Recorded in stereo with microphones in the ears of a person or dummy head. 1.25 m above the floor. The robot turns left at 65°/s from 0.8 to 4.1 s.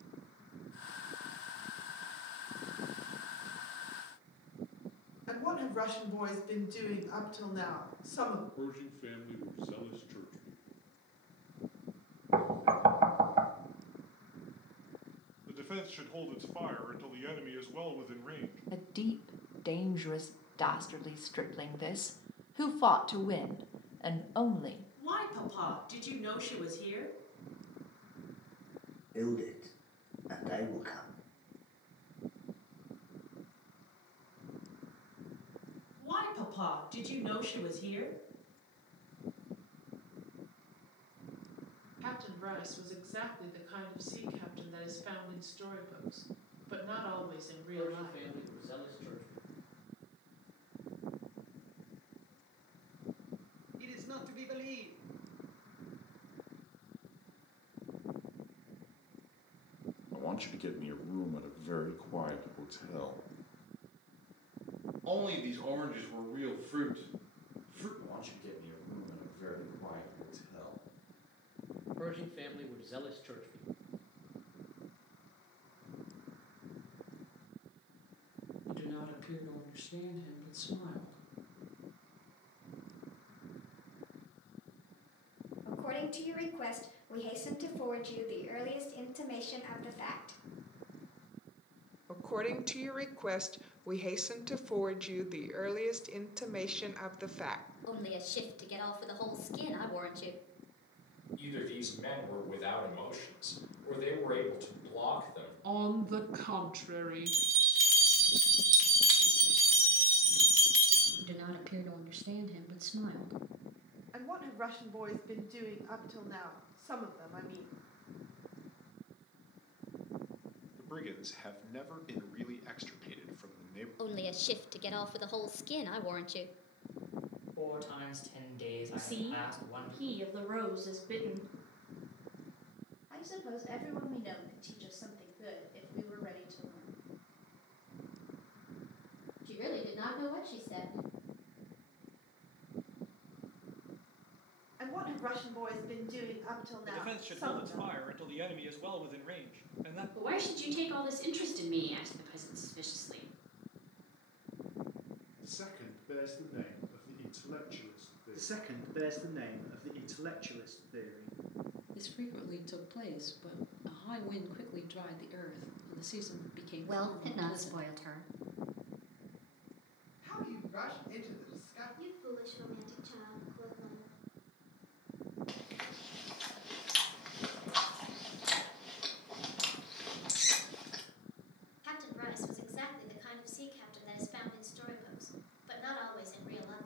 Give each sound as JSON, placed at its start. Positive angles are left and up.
{"t": 5.3, "sound": "a woman speaking", "side_deg": 65, "distance_m": 3.5}
{"t": 8.6, "sound": "a man speaking", "side_deg": 40, "distance_m": 0.6}
{"t": 12.3, "sound": "knocking", "side_deg": -30, "distance_m": 0.7}
{"t": 15.5, "sound": "a man speaking", "side_deg": -10, "distance_m": 0.7}
{"t": 18.7, "sound": "a woman speaking", "side_deg": 25, "distance_m": 0.6}
{"t": 25.0, "sound": "a woman speaking", "side_deg": 85, "distance_m": 3.0}
{"t": 29.1, "sound": "a man speaking", "side_deg": 10, "distance_m": 2.0}
{"t": 36.0, "sound": "a woman speaking", "side_deg": 75, "distance_m": 4.5}
{"t": 42.0, "sound": "a woman speaking", "side_deg": -70, "distance_m": 2.5}
{"t": 47.7, "sound": "a man speaking", "side_deg": 45, "distance_m": 2.5}
{"t": 53.8, "sound": "a man speaking", "side_deg": -75, "distance_m": 1.4}
{"t": 60.1, "sound": "a man speaking", "side_deg": 30, "distance_m": 0.7}
{"t": 65.1, "sound": "a man speaking", "side_deg": -35, "distance_m": 1.5}
{"t": 68.0, "sound": "a man speaking", "side_deg": 85, "distance_m": 4.0}
{"t": 72.0, "sound": "a man speaking", "side_deg": 0, "distance_m": 0.9}
{"t": 78.7, "sound": "a woman speaking", "side_deg": 85, "distance_m": 4.0}
{"t": 85.7, "sound": "a woman speaking", "side_deg": 40, "distance_m": 3.0}
{"t": 92.1, "sound": "a woman speaking", "side_deg": 0, "distance_m": 0.5}
{"t": 97.9, "sound": "a woman speaking", "side_deg": 75, "distance_m": 1.7}
{"t": 101.4, "sound": "a man speaking", "side_deg": 65, "distance_m": 4.5}
{"t": 105.6, "sound": "a woman speaking", "side_deg": -45, "distance_m": 1.1}
{"t": 107.3, "sound": "a bell", "side_deg": -80, "distance_m": 0.8}
{"t": 111.2, "sound": "a woman speaking", "side_deg": -70, "distance_m": 1.3}
{"t": 114.1, "sound": "a woman speaking", "side_deg": -15, "distance_m": 1.1}
{"t": 120.8, "sound": "a man speaking", "side_deg": 0, "distance_m": 0.8}
{"t": 124.0, "sound": "a woman speaking", "side_deg": 45, "distance_m": 0.5}
{"t": 127.6, "sound": "a man speaking", "side_deg": 85, "distance_m": 4.5}
{"t": 129.0, "sound": "a woman speaking", "side_deg": -35, "distance_m": 1.1}
{"t": 133.1, "sound": "a woman speaking", "side_deg": 10, "distance_m": 2.0}
{"t": 139.4, "sound": "a woman speaking", "side_deg": 50, "distance_m": 2.0}
{"t": 144.8, "sound": "a woman speaking", "side_deg": -20, "distance_m": 2.5}
{"t": 146.8, "sound": "a man speaking", "side_deg": -40, "distance_m": 0.8}
{"t": 150.2, "sound": "a woman speaking", "side_deg": -75, "distance_m": 1.6}
{"t": 155.4, "sound": "a man speaking", "side_deg": 70, "distance_m": 1.2}
{"t": 158.3, "sound": "a man speaking", "side_deg": -70, "distance_m": 2.5}
{"t": 161.9, "sound": "a woman speaking", "side_deg": 50, "distance_m": 1.2}
{"t": 166.8, "sound": "a woman speaking", "side_deg": -75, "distance_m": 0.8}
{"t": 170.2, "sound": "a woman speaking", "side_deg": 40, "distance_m": 4.5}
{"t": 172.0, "sound": "a woman speaking", "side_deg": -80, "distance_m": 2.5}
{"t": 175.5, "sound": "chewing", "side_deg": 0, "distance_m": 1.2}
{"t": 181.8, "sound": "a woman speaking", "side_deg": 65, "distance_m": 3.0}